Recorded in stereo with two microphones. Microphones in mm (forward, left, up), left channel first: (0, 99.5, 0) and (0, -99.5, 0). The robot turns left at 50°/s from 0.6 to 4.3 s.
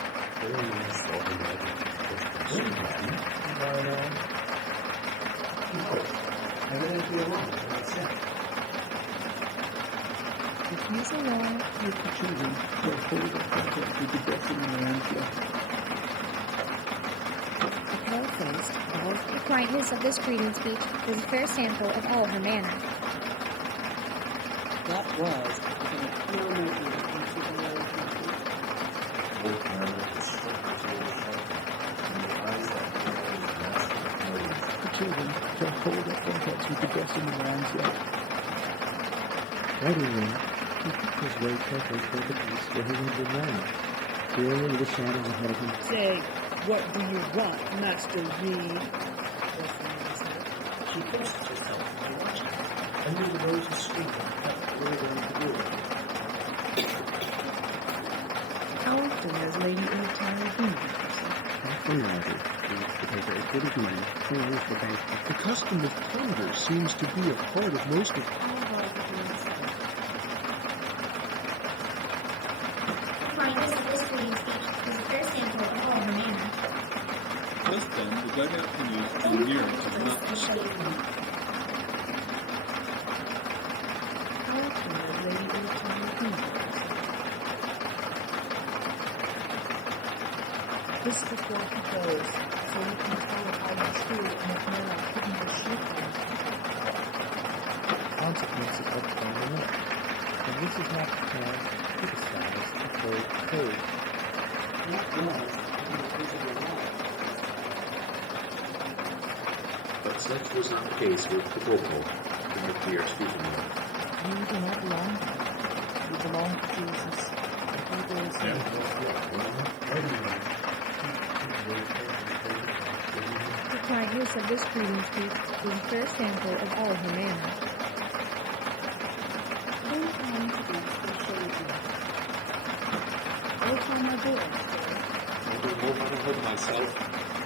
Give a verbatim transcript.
Very organized. But, uh, of course, everything will be alone. That's it. Please allow your children to hold up contact with the blessing in their own flesh. The pale-faced, bald, the quietness of this greeting speech was a fair sample of all her manner. That was a normal Both manner was struck with little heart, and the eyes that were always master. The children to hold up contact with the blessing in their own flesh. Gradually, he took his way carefully toward the place where he had been running, peering into the shadows ahead of him. Say, what do you want, Master Reed? She forced herself to watch him, and knew the road to speak and cut what they were going to do. How often has Lady Entirely been here? Often, Roger, the paper. It couldn't be true for both. The custom of plunder seems to be a part of most of The dugout canoes to the nearest is not the ship. How often has Lady Entirely been here? This before he goes, so you can tell how you true and if no one couldn't be shooting. Consequences of climbing up. And this is not the time to criticize the third code. Not one in the physical life. But such was not the case with Kaboko, from which we are speaking of. You do not belong to him. You belong to Jesus. He goes yeah. The quietness of this greeting speech was a fair sample of all her manner. All time to be will show you. All time I do it. I don't know how to hold myself.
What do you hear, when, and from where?
0.4 s a man speaking: 150° right, 2.5 m; by 3.3 s 75° left, 2.5 m
2.5 s a man speaking: 40° left, 5 m; by 4.2 s 45° right, 5 m
5.7 s a man speaking: 15° left (ahead or behind), 9.5 m
10.7 s a woman speaking: 45° right (ahead or behind), 1.0 m
12.0 s a man speaking: 35° left (ahead or behind), 1.4 m
17.9 s a woman speaking: 40° left (ahead or behind), 0.6 m
19.3 s a woman speaking: 45° right (ahead or behind), 0.6 m
24.9 s a woman speaking: 25° right (ahead or behind), 1.2 m
26.3 s a woman speaking: 35° left (ahead or behind), 3 m
29.4 s a man speaking: 15° right (ahead or behind), 7 m
34.8 s a man speaking: 25° left (ahead or behind), 0.7 m
39.8 s a man speaking: centre (ahead or behind), 1.1 m
45.8 s a woman speaking: 40° right (ahead or behind), 0.6 m
50.9 s a man speaking: 80° right, 4 m
54.7 s a man speaking: 80° left, 2.5 m
56.8 s a cough: 55° right (ahead or behind), 4 m
58.8 s a woman speaking: 65° right (ahead or behind), 1.5 m
61.6 s a man speaking: 65° left (ahead or behind), 0.5 m
65.3 s a man speaking: 60° right (ahead or behind), 0.6 m
68.4 s a woman speaking: 80° right, 2 m
73.2 s a woman speaking: 70° right (ahead or behind), 5 m
77.7 s a man speaking: 70° left (ahead or behind), 1.3 m
79.2 s a woman speaking: 70° right (ahead or behind), 8 m
84.5 s a woman speaking: 70° left (ahead or behind), 1.8 m
91.0 s a woman speaking: 40° left (ahead or behind), 1.9 m
98.0 s a man speaking: 40° left (ahead or behind), 0.5 m
104.8 s a woman speaking: 20° right (ahead or behind), 9 m
110.0 s a man speaking: 65° left (ahead or behind), 3 m
114.2 s a woman speaking: 35° left (ahead or behind), 0.6 m
118.4 s a man speaking: 90° right, 4.5 m
119.9 s a man speaking: 5° left (ahead or behind), 4 m
123.7 s a woman speaking: 45° right (ahead or behind), 0.5 m
129.8 s a woman speaking: 35° left (ahead or behind), 2.5 m
133.6 s a woman speaking: 75° left (ahead or behind), 1.7 m
135.5 s a man speaking: 35° right (ahead or behind), 3 m